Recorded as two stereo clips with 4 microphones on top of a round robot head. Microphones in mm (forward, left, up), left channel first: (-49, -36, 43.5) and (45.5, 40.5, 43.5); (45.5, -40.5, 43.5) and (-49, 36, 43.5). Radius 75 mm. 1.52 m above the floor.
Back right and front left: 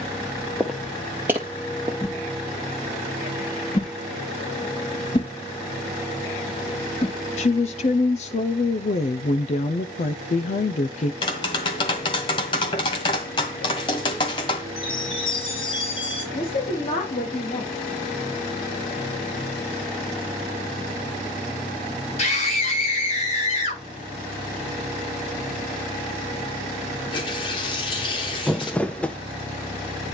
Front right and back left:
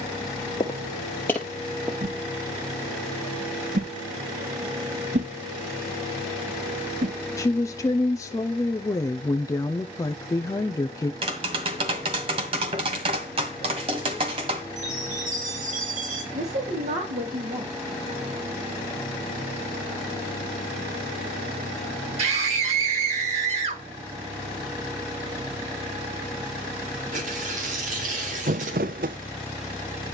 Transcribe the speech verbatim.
She was turning slowly away when down the pipe behind her came... This is not what you want.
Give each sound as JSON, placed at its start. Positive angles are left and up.
{"t": 0.6, "sound": "footsteps", "azimuth_deg": -50, "distance_m": 1.6}
{"t": 2.0, "sound": "a whoosh", "azimuth_deg": 170, "distance_m": 1.4}
{"t": 7.4, "sound": "a woman speaking", "azimuth_deg": -105, "distance_m": 0.5}
{"t": 11.2, "sound": "tapping", "azimuth_deg": 175, "distance_m": 1.7}
{"t": 14.8, "sound": "a chime", "azimuth_deg": 165, "distance_m": 3.5}
{"t": 16.3, "sound": "a woman speaking", "azimuth_deg": 175, "distance_m": 3.0}
{"t": 22.2, "sound": "a scream", "azimuth_deg": 180, "distance_m": 6.0}
{"t": 27.1, "sound": "tearing paper", "azimuth_deg": 165, "distance_m": 2.5}
{"t": 28.5, "sound": "crumpling", "azimuth_deg": 140, "distance_m": 0.6}